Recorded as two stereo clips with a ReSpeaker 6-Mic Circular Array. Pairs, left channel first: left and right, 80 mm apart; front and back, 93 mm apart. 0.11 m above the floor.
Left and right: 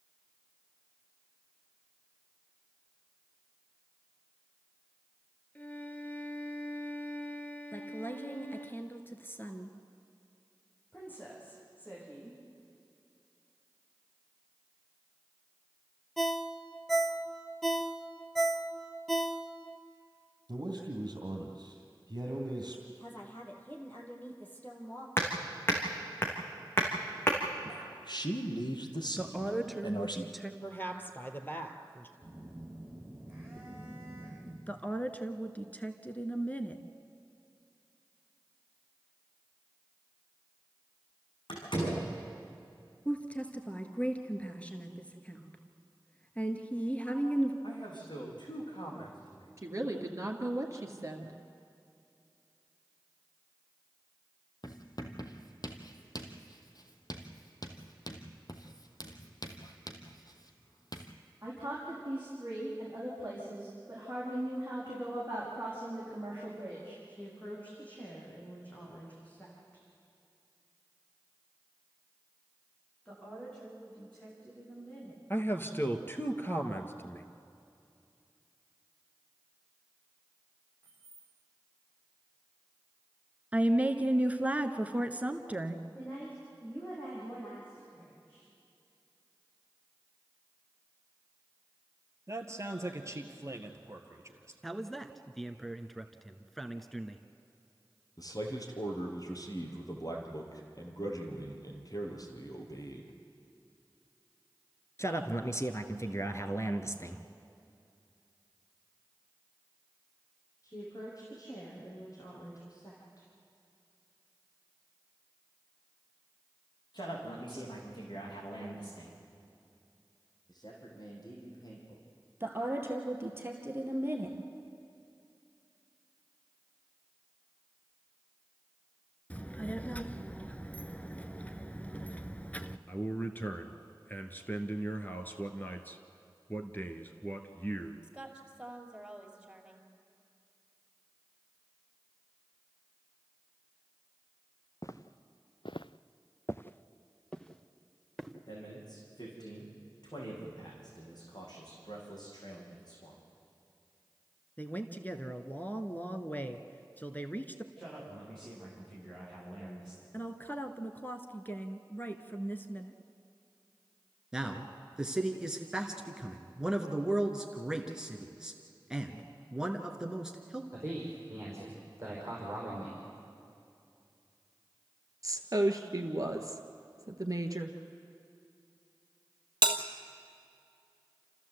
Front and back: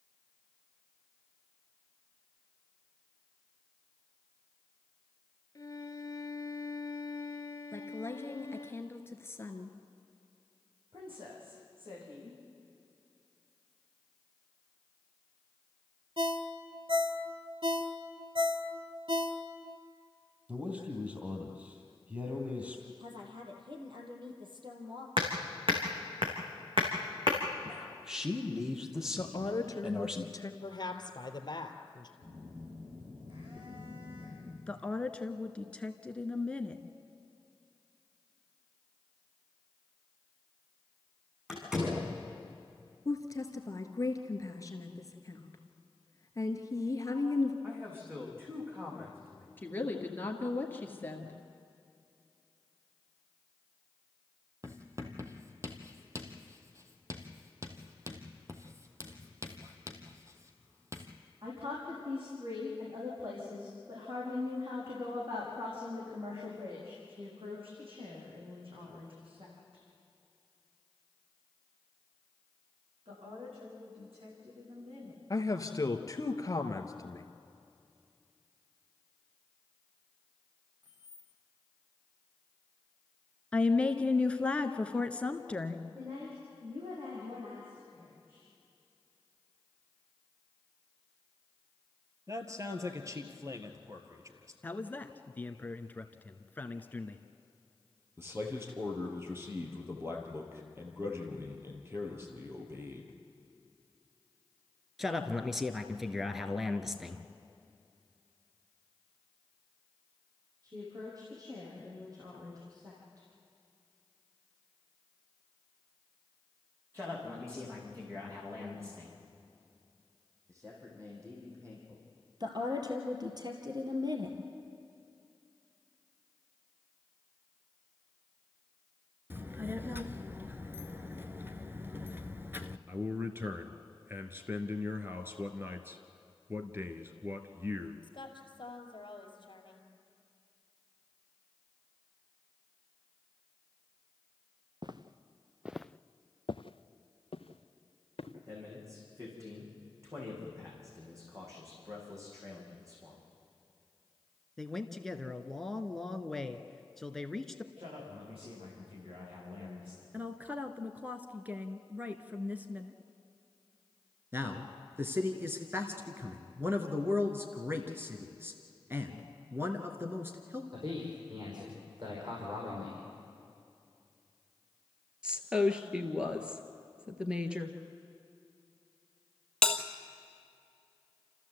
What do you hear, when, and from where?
5.5 s a violin: 30° left, 1.1 m
7.7 s a woman speaking: 45° left, 1.6 m
10.9 s a woman speaking: 155° left, 7 m
16.2 s a ringtone: straight behind, 0.8 m
20.5 s a man speaking: 110° right, 3 m
22.9 s a woman speaking: 160° left, 3.5 m
25.2 s hammering: 150° left, 3.5 m
27.6 s a man speaking: 95° left, 2.5 m
29.2 s a woman speaking: straight ahead, 1.4 m
30.6 s a woman speaking: 30° left, 2.0 m
32.2 s a phone buzzing: 150° right, 5.5 m
34.7 s a woman speaking: 60° left, 1.1 m
41.5 s a door slam: 100° left, 6.5 m
43.0 s a woman speaking: 25° left, 1.9 m
47.6 s a man speaking: 115° left, 5.5 m
49.6 s a woman speaking: 60° right, 1.9 m
54.6 s writing: 125° left, 1.6 m
61.4 s a woman speaking: 155° right, 5.5 m
67.1 s a woman speaking: 160° left, 6 m
73.0 s a woman speaking: 170° left, 9.5 m
75.3 s a man speaking: 35° left, 1.5 m
80.8 s keys jangling: 145° right, 5.5 m
83.5 s a woman speaking: 55° right, 1.1 m
86.0 s a woman speaking: 160° left, 6.5 m
92.3 s a man speaking: 130° right, 1.8 m
94.6 s a man speaking: 5° left, 1.1 m
98.2 s a man speaking: 120° left, 3 m
105.0 s a man speaking: 95° left, 1.3 m
110.6 s a woman speaking: 130° left, 4.5 m
116.9 s a man speaking: 120° left, 8 m
120.5 s a man speaking: 125° left, 5 m
122.4 s a woman speaking: 145° right, 2.5 m
129.3 s a child speaking: 140° left, 0.8 m
132.9 s a man speaking: 135° left, 1.5 m
138.0 s a woman speaking: 15° right, 2.5 m
144.8 s footsteps: 140° left, 1.0 m; by 148.3 s straight ahead, 2 m
148.5 s a man speaking: 125° left, 6.5 m
154.6 s a man speaking: 80° left, 1.1 m
157.8 s a man speaking: 170° left, 8.5 m
160.1 s a woman speaking: 125° left, 1.2 m
164.3 s a man speaking: 160° right, 1.6 m
170.7 s a man speaking: 145° right, 5 m
175.2 s a woman speaking: 105° right, 1.6 m
179.6 s a bell: 80° right, 1.4 m